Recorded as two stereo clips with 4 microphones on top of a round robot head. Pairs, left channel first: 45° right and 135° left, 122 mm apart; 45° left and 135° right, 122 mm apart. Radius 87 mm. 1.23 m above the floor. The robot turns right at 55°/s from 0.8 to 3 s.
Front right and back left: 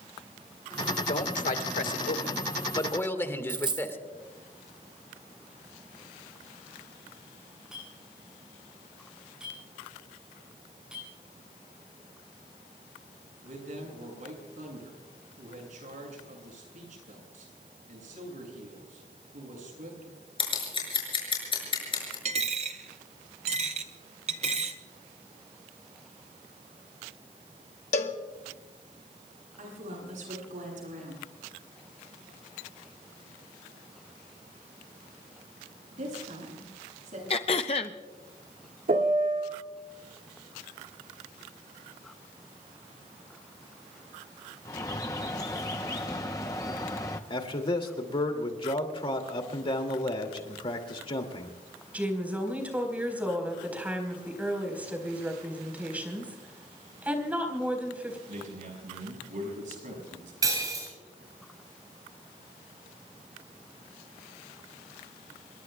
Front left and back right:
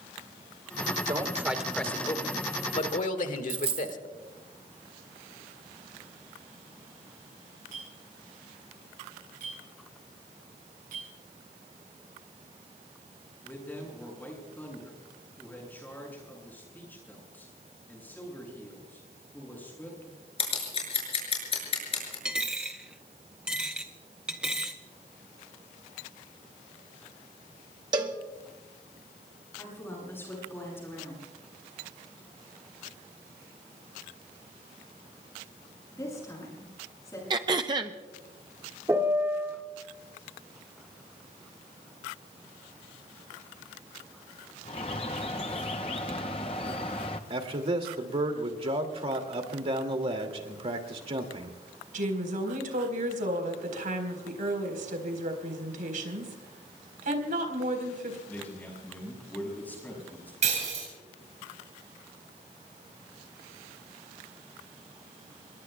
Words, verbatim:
Don't try to press it open, but oil the hinges with this. With them were White Thunder, who had charge of the speech belts, and Silver Heels, who was swift. How fluent was Swift going to run? This time, said After this, the bird would jog-trot up and down the ledge and practice jumping. Jane was only twelve years old at the time of the earliest of these representations, and not more than fifteen. Late in the afternoon, Wood would sprint.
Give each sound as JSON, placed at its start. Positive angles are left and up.
{"t": 1.1, "sound": "a man speaking", "azimuth_deg": -80, "distance_m": 1.7}
{"t": 3.5, "sound": "a dropped coin", "azimuth_deg": -175, "distance_m": 0.7}
{"t": 7.7, "sound": "a clink", "azimuth_deg": -140, "distance_m": 9.0}
{"t": 13.4, "sound": "a man speaking", "azimuth_deg": 120, "distance_m": 7.0}
{"t": 20.4, "sound": "scissors", "azimuth_deg": 5, "distance_m": 6.0}
{"t": 22.2, "sound": "a dropped coin", "azimuth_deg": 145, "distance_m": 0.6}
{"t": 27.9, "sound": "a cowbell", "azimuth_deg": -80, "distance_m": 1.2}
{"t": 29.6, "sound": "a woman speaking", "azimuth_deg": 115, "distance_m": 8.5}
{"t": 35.9, "sound": "a woman speaking", "azimuth_deg": 110, "distance_m": 7.5}
{"t": 37.3, "sound": "throat clearing", "azimuth_deg": -85, "distance_m": 0.6}
{"t": 38.9, "sound": "a piano", "azimuth_deg": 155, "distance_m": 2.5}
{"t": 44.6, "sound": "a bird", "azimuth_deg": 15, "distance_m": 0.7}
{"t": 47.3, "sound": "a man speaking", "azimuth_deg": -95, "distance_m": 2.5}
{"t": 51.9, "sound": "a woman speaking", "azimuth_deg": -145, "distance_m": 4.0}
{"t": 58.3, "sound": "a man speaking", "azimuth_deg": 120, "distance_m": 6.0}
{"t": 60.4, "sound": "breaking glass", "azimuth_deg": -160, "distance_m": 8.0}